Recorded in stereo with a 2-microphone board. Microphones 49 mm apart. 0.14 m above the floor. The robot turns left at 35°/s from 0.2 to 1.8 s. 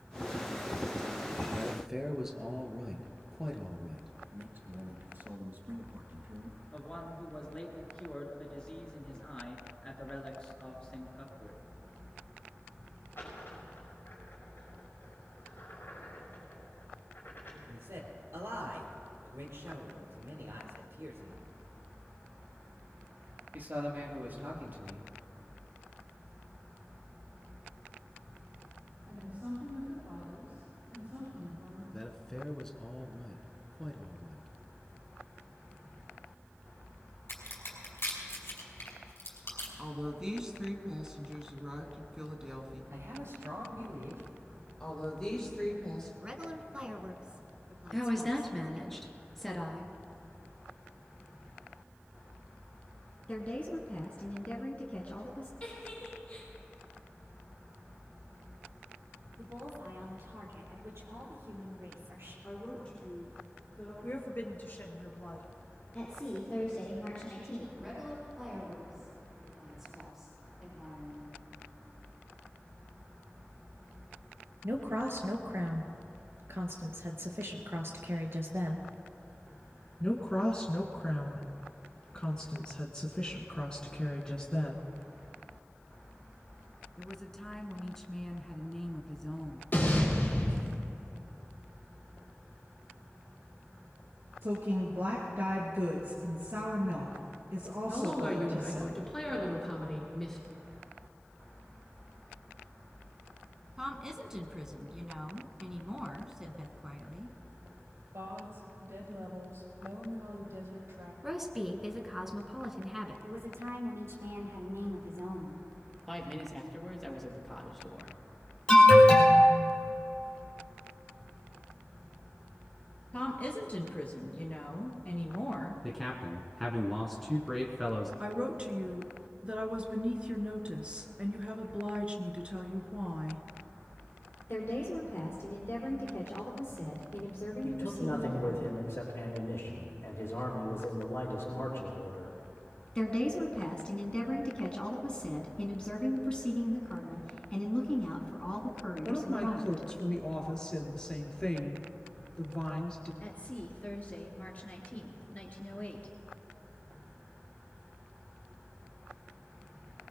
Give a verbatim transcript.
The fare was all right, quite all right. Next morning, Sullivan Spring Apartment room. Of one who was lately cured of a disease in his eye at the relics of Saint Cuthbert. He said, alive! A great show. So many eyes had tears in them. He saw the man who was talking to me. And then something with the fathers, and something with that affair was all right, quite all right. Although these three passengers arrived in Philadelphia, I have a strong belief. Although these three passengers... Regular fireworks. How is that managed? Said I. Their days were passed in endeavoring to catch all of us. The bullseye on the target at which all the human race are sh- I wrote to you that we are forbidden to shed your blood. At sea, Thursday, March nineteenth. Regular fireworks. That's false. Environment. No cross, no crown. Constance had sufficient cross to carry just then. No cross, no crown. Constance had sufficient cross to carry just then. There was a time when each man had a name of his own. Soaking black dyed goods in sour milk is also... How long are you and I going to play our little comedy, Miss... Tom isn't in prison, you know, anymore, said Beth quietly. Bogs, dead levels, melancholy desert track. Roast beef is a cosmopolitan habit. There was a time when each man had a name of his own. Five minutes afterwards, I was at the cottage door. Tom isn't in prison, you know, anymore. The captain, having lost two brave fellows... I wrote to you that I was beneath your notice, and you have obliged me to tell you why. Their days were passed in endeavoring to catch all that was said, in observing... He took nothing with him except ammunition, and his army was in the lightest marching order. Their days were passed in endeavoring to catch all that was said, in observing the proceeding of the colonel, and in looking out for all the couriers. One of my clerks from the office said the same thing. The vines did... At sea, Thursday, March nineteenth, nineteen oh eight.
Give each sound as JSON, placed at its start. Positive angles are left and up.
{"t": 1.5, "sound": "a man speaking", "side_deg": 0, "distance_m": 2.0}
{"t": 4.3, "sound": "a man speaking", "side_deg": -45, "distance_m": 2.0}
{"t": 6.7, "sound": "a man speaking", "side_deg": 20, "distance_m": 2.5}
{"t": 13.2, "sound": "a dropped coin", "side_deg": 50, "distance_m": 5.5}
{"t": 17.7, "sound": "a man speaking", "side_deg": -65, "distance_m": 4.5}
{"t": 23.5, "sound": "a man speaking", "side_deg": -45, "distance_m": 3.0}
{"t": 29.1, "sound": "a woman speaking", "side_deg": -40, "distance_m": 5.5}
{"t": 31.9, "sound": "a man speaking", "side_deg": 10, "distance_m": 1.3}
{"t": 37.3, "sound": "a crack", "side_deg": 60, "distance_m": 5.0}
{"t": 39.8, "sound": "a woman speaking", "side_deg": -15, "distance_m": 1.6}
{"t": 42.9, "sound": "a man speaking", "side_deg": -75, "distance_m": 5.5}
{"t": 44.8, "sound": "a woman speaking", "side_deg": 15, "distance_m": 5.0}
{"t": 46.2, "sound": "a woman speaking", "side_deg": -20, "distance_m": 1.4}
{"t": 47.9, "sound": "a woman speaking", "side_deg": 5, "distance_m": 2.5}
{"t": 53.3, "sound": "a woman speaking", "side_deg": 30, "distance_m": 1.3}
{"t": 55.6, "sound": "a giggle", "side_deg": 25, "distance_m": 5.5}
{"t": 59.4, "sound": "a woman speaking", "side_deg": -70, "distance_m": 4.0}
{"t": 62.4, "sound": "a woman speaking", "side_deg": 25, "distance_m": 3.0}
{"t": 64.0, "sound": "a woman speaking", "side_deg": 45, "distance_m": 2.5}
{"t": 65.9, "sound": "a woman speaking", "side_deg": 20, "distance_m": 4.0}
{"t": 67.8, "sound": "a woman speaking", "side_deg": -5, "distance_m": 6.5}
{"t": 74.6, "sound": "a woman speaking", "side_deg": -60, "distance_m": 2.0}
{"t": 80.0, "sound": "a woman speaking", "side_deg": 20, "distance_m": 1.5}
{"t": 87.0, "sound": "a woman speaking", "side_deg": 10, "distance_m": 1.3}
{"t": 89.7, "sound": "an explosion", "side_deg": 40, "distance_m": 5.0}
{"t": 94.4, "sound": "a woman speaking", "side_deg": -60, "distance_m": 2.5}
{"t": 97.9, "sound": "a woman speaking", "side_deg": 10, "distance_m": 3.0}
{"t": 103.8, "sound": "a woman speaking", "side_deg": -10, "distance_m": 1.3}
{"t": 108.1, "sound": "a woman speaking", "side_deg": -70, "distance_m": 5.5}
{"t": 111.2, "sound": "a woman speaking", "side_deg": -5, "distance_m": 1.4}
{"t": 113.2, "sound": "a woman speaking", "side_deg": -70, "distance_m": 4.5}
{"t": 116.1, "sound": "a man speaking", "side_deg": 5, "distance_m": 3.0}
{"t": 118.7, "sound": "an alarm", "side_deg": 20, "distance_m": 4.0}
{"t": 123.1, "sound": "a woman speaking", "side_deg": 30, "distance_m": 2.5}
{"t": 125.8, "sound": "a man speaking", "side_deg": 0, "distance_m": 1.3}
{"t": 128.2, "sound": "a woman speaking", "side_deg": -25, "distance_m": 1.6}
{"t": 134.5, "sound": "a woman speaking", "side_deg": 60, "distance_m": 4.5}
{"t": 137.6, "sound": "a man speaking", "side_deg": 65, "distance_m": 3.5}
{"t": 142.9, "sound": "a woman speaking", "side_deg": 20, "distance_m": 1.7}
{"t": 149.1, "sound": "a woman speaking", "side_deg": 20, "distance_m": 2.5}
{"t": 153.2, "sound": "a woman speaking", "side_deg": 35, "distance_m": 2.5}